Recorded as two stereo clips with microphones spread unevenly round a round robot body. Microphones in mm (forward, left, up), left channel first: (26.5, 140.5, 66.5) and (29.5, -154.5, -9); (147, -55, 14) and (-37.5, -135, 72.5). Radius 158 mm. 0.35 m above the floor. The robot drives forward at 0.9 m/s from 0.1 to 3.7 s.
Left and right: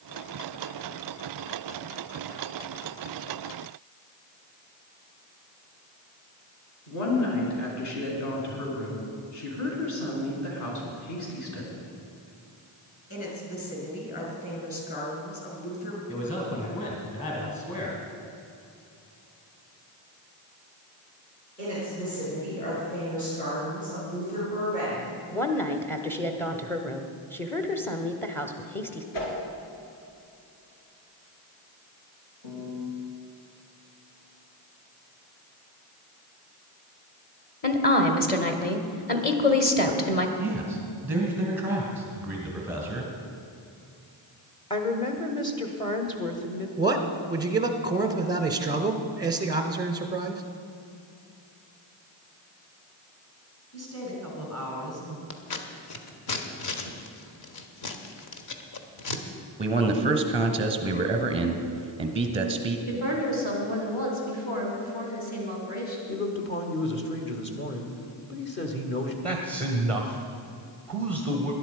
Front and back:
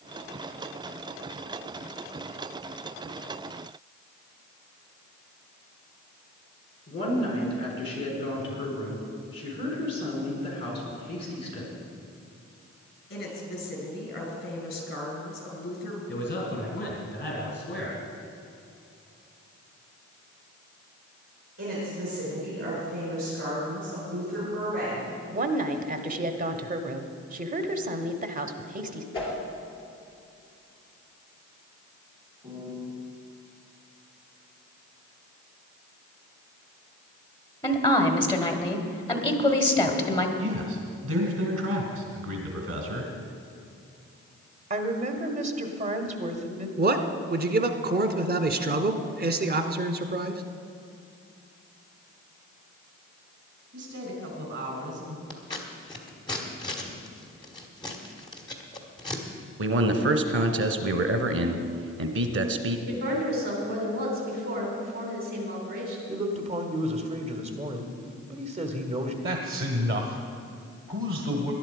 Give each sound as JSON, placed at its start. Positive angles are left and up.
{"t": 6.9, "sound": "a woman speaking", "azimuth_deg": 60, "distance_m": 4.5}
{"t": 13.1, "sound": "a woman speaking", "azimuth_deg": 30, "distance_m": 4.5}
{"t": 16.1, "sound": "a man speaking", "azimuth_deg": 20, "distance_m": 3.5}
{"t": 21.6, "sound": "a woman speaking", "azimuth_deg": 160, "distance_m": 5.0}
{"t": 25.3, "sound": "a woman speaking", "azimuth_deg": -160, "distance_m": 1.0}
{"t": 29.1, "sound": "a whoosh", "azimuth_deg": 65, "distance_m": 3.5}
{"t": 32.4, "sound": "a piano", "azimuth_deg": 120, "distance_m": 3.5}
{"t": 37.6, "sound": "a woman speaking", "azimuth_deg": 30, "distance_m": 1.7}
{"t": 40.4, "sound": "a man speaking", "azimuth_deg": -165, "distance_m": 2.5}
{"t": 44.7, "sound": "a woman speaking", "azimuth_deg": 180, "distance_m": 1.3}
{"t": 46.8, "sound": "a man speaking", "azimuth_deg": -130, "distance_m": 1.2}
{"t": 53.7, "sound": "a woman speaking", "azimuth_deg": 175, "distance_m": 4.0}
{"t": 55.3, "sound": "scissors", "azimuth_deg": 70, "distance_m": 1.3}
{"t": 59.6, "sound": "a man speaking", "azimuth_deg": -150, "distance_m": 1.5}
{"t": 62.9, "sound": "a woman speaking", "azimuth_deg": 160, "distance_m": 3.5}
{"t": 66.1, "sound": "a man speaking", "azimuth_deg": 145, "distance_m": 1.7}
{"t": 69.2, "sound": "a man speaking", "azimuth_deg": -175, "distance_m": 1.3}